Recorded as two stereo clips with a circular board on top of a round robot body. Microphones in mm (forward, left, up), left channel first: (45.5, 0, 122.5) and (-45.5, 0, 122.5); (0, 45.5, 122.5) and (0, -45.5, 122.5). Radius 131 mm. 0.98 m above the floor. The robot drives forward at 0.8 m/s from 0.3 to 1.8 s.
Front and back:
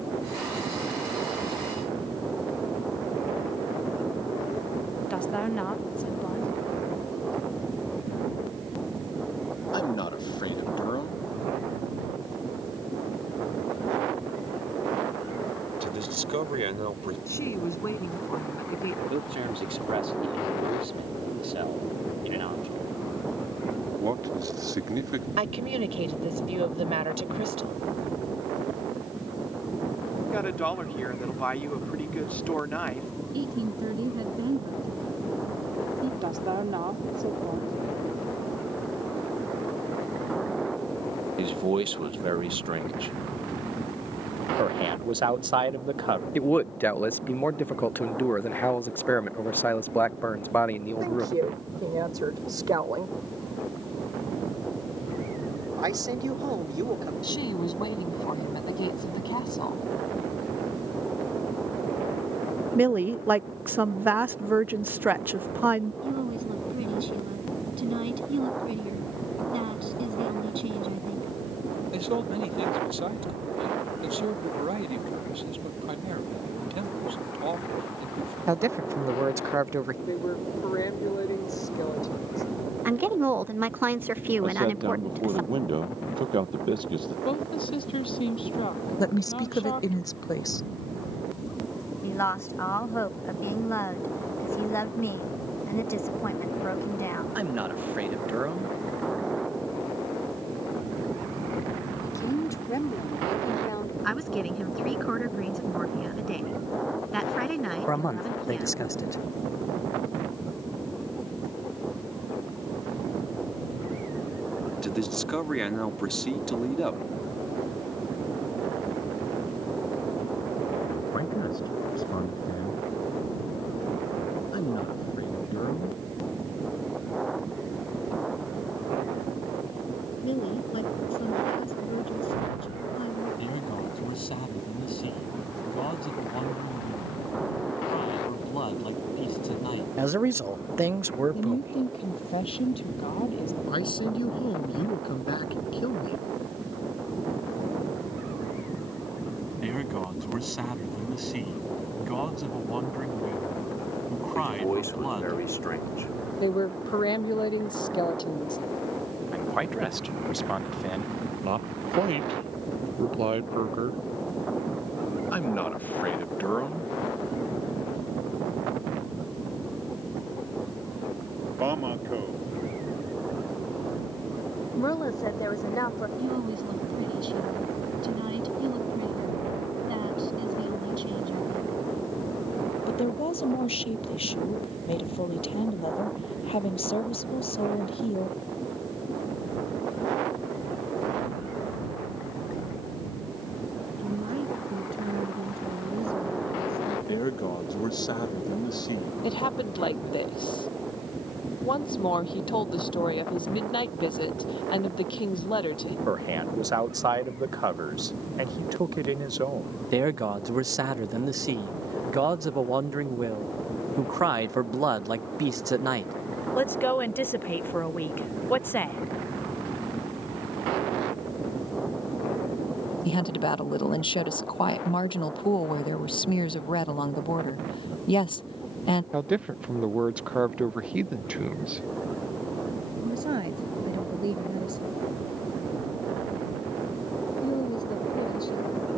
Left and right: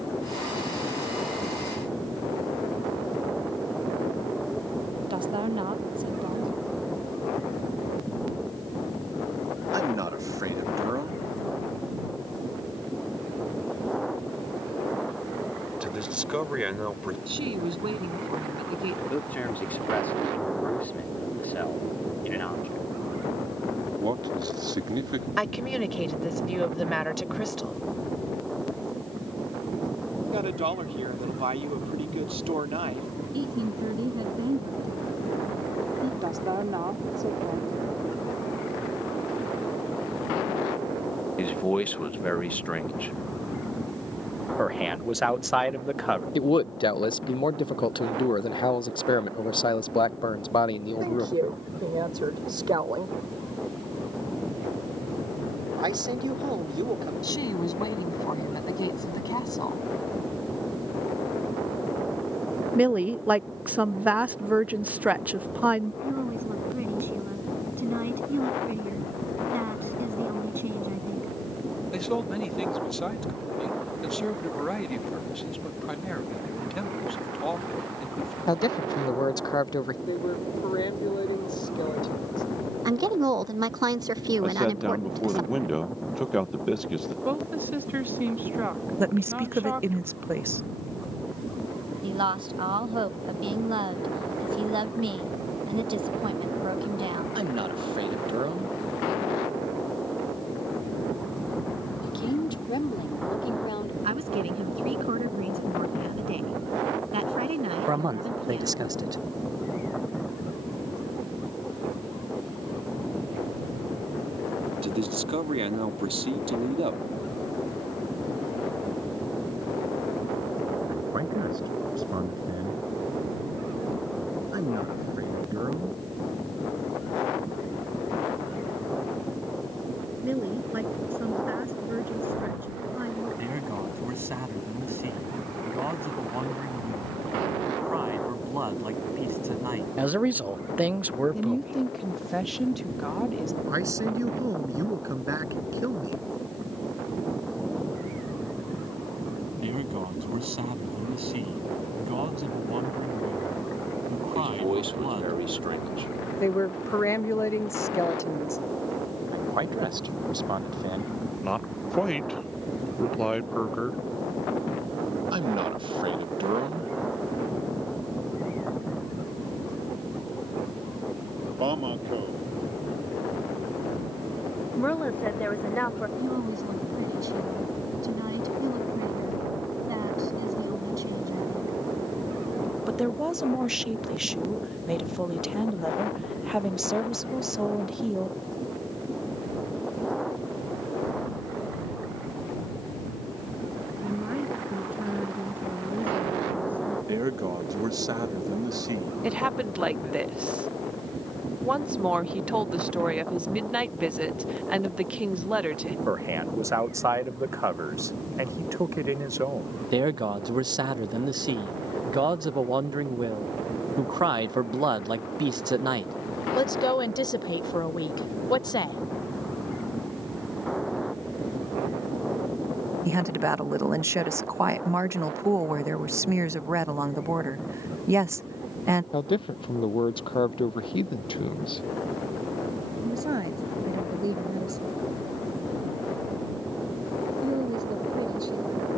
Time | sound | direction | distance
5.1 | a woman speaking | 75° right | ?
9.7 | a man speaking | 40° right | ?
15.8 | a man speaking | 170° right | ?
17.3 | a woman speaking | 60° right | ?
19.1 | a man speaking | 165° left | ?
24.0 | a man speaking | 130° right | ?
25.4 | a woman speaking | straight behind | ?
30.2 | a man speaking | 75° right | ?
33.3 | a woman speaking | 135° right | ?
36.2 | a woman speaking | 140° right | ?
41.4 | a man speaking | 165° left | ?
44.6 | a man speaking | 175° right | ?
46.4 | a man speaking | 65° left | ?
51.0 | a woman speaking | 130° right | ?
55.8 | a man speaking | 130° right | ?
57.2 | a woman speaking | 40° left | ?
62.8 | a woman speaking | 140° right | ?
66.0 | a woman speaking | 155° right | ?
71.9 | a man speaking | 175° left | ?
78.5 | a man speaking | 125° left | ?
80.1 | a woman speaking | 50° left | ?
82.8 | a woman speaking | 120° right | ?
84.4 | a man speaking | 175° right | ?
87.2 | a woman speaking | 20° right | ?
89.0 | a woman speaking | 35° right | ?
92.0 | a woman speaking | 65° right | ?
97.3 | a man speaking | 110° right | ?
102.0 | a woman speaking | 55° left | ?
104.0 | a woman speaking | 90° right | ?
107.9 | a man speaking | 50° right | ?
114.8 | a man speaking | 85° right | ?
120.9 | a man speaking | 45° right | ?
124.5 | a man speaking | 40° right | ?
130.2 | a woman speaking | 20° right | ?
133.4 | a man speaking | 25° right | ?
140.0 | a man speaking | 145° right | ?
141.3 | a woman speaking | straight ahead | ?
143.7 | a man speaking | 35° right | ?
149.6 | a man speaking | 90° right | ?
154.3 | a man speaking | 60° right | ?
156.4 | a woman speaking | 35° left | ?
159.3 | a man speaking | 95° right | ?
161.4 | a man speaking | 175° left | ?
165.3 | a man speaking | 70° right | ?
171.6 | a man speaking | 120° right | ?
174.8 | a woman speaking | 25° left | ?
176.2 | a woman speaking | 145° right | ?
182.9 | a woman speaking | 5° right | ?
194.0 | a woman speaking | 160° right | ?
197.1 | a man speaking | 45° right | ?
199.2 | a woman speaking | 15° right | ?
206.1 | a man speaking | 140° right | ?
209.9 | a man speaking | 130° right | ?
216.6 | a woman speaking | 60° left | ?
223.1 | a woman speaking | 30° right | ?
229.1 | a man speaking | 105° left | ?
233.0 | a woman speaking | 140° right | ?
237.4 | a woman speaking | 45° right | ?